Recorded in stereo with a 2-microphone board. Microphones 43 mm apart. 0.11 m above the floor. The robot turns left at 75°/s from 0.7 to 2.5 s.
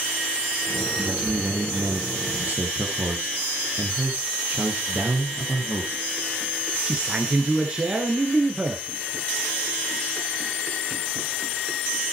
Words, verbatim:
Letting Ray melt saved her horse, and Hope charged down upon Hope. She sank into a chair and relieved her.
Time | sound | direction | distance
1.0 | a man speaking | 10° right | 2 m
6.9 | a man speaking | 20° right (ahead or behind) | 1.6 m